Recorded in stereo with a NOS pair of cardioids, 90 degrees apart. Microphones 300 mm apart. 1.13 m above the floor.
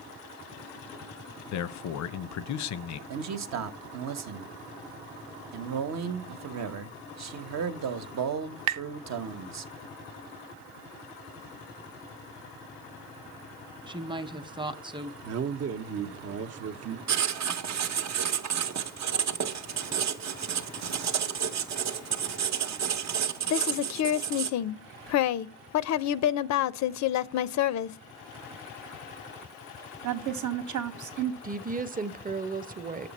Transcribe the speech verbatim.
Therefore, in producing me. Then she stopped and listened, and rolling with the river, she heard those bold, true tones. She might have thought so. Now and then he would pause for a few. This is a curious meeting. Pray, what have you been about since you left my service? Rub this on the chops in devious and perilous way.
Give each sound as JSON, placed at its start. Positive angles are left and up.
{"t": 1.5, "sound": "a man speaking", "azimuth_deg": 60, "distance_m": 0.7}
{"t": 3.1, "sound": "a man speaking", "azimuth_deg": -60, "distance_m": 1.0}
{"t": 8.7, "sound": "tapping", "azimuth_deg": -65, "distance_m": 0.6}
{"t": 13.9, "sound": "a woman speaking", "azimuth_deg": -15, "distance_m": 0.9}
{"t": 15.2, "sound": "a man speaking", "azimuth_deg": -55, "distance_m": 0.8}
{"t": 17.1, "sound": "writing", "azimuth_deg": -60, "distance_m": 0.9}
{"t": 23.5, "sound": "a woman speaking", "azimuth_deg": 60, "distance_m": 0.6}
{"t": 30.0, "sound": "a woman speaking", "azimuth_deg": -70, "distance_m": 1.1}
{"t": 31.4, "sound": "a woman speaking", "azimuth_deg": -25, "distance_m": 0.8}